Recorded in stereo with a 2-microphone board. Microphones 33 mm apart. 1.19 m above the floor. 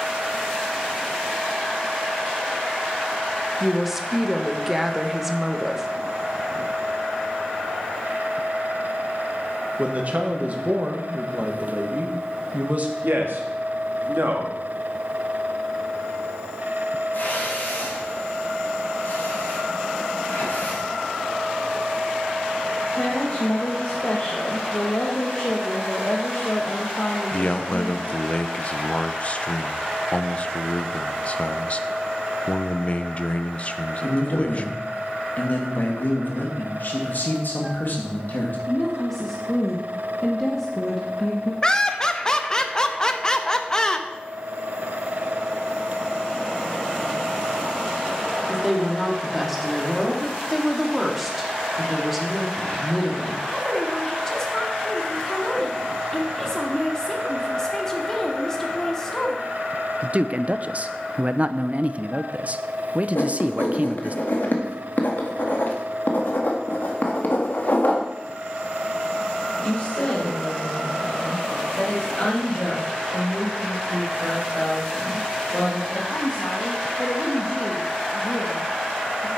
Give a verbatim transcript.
You will speedily gather his motive. When the child is born, replied the lady, you must... Yes. No. Parents, mothers especially, will love their children wherever so uncommon. The outlet of the lake is a large stream, almost a river in size, one of the main draining streams of the village. And then by way of lightning, she perceived some person in the turret. Milhouse is good, and does good, I agree. If they were not the best in the world, they were the worst. But there was nothing middling. Everyone had just got home from Cologne, and I saw Mary Satan from Spencer Vale in Mister Gray's store. The Duke and Duchess, who had not known anything about this, waited to see what came of this. You say, that it's unjust for you to compete for a thousand. Well, I'm sorry, but it wouldn't do, really.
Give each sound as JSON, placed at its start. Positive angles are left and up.
{"t": 3.6, "sound": "a woman speaking", "side_deg": -10, "distance_m": 1.1}
{"t": 9.8, "sound": "a man speaking", "side_deg": -45, "distance_m": 1.6}
{"t": 13.0, "sound": "a man speaking", "side_deg": -90, "distance_m": 1.8}
{"t": 17.1, "sound": "a whoosh", "side_deg": 90, "distance_m": 5.5}
{"t": 23.0, "sound": "a woman speaking", "side_deg": 50, "distance_m": 1.8}
{"t": 27.3, "sound": "a man speaking", "side_deg": 40, "distance_m": 0.5}
{"t": 34.0, "sound": "a man speaking", "side_deg": 65, "distance_m": 2.5}
{"t": 38.7, "sound": "a woman speaking", "side_deg": 10, "distance_m": 1.2}
{"t": 41.6, "sound": "laughter", "side_deg": 20, "distance_m": 1.0}
{"t": 48.5, "sound": "a woman speaking", "side_deg": -5, "distance_m": 2.5}
{"t": 53.5, "sound": "a woman speaking", "side_deg": 15, "distance_m": 2.0}
{"t": 60.0, "sound": "a man speaking", "side_deg": -45, "distance_m": 0.6}
{"t": 63.1, "sound": "writing", "side_deg": 65, "distance_m": 1.6}
{"t": 69.6, "sound": "a woman speaking", "side_deg": 40, "distance_m": 4.0}
{"t": 76.1, "sound": "a woman speaking", "side_deg": 70, "distance_m": 1.6}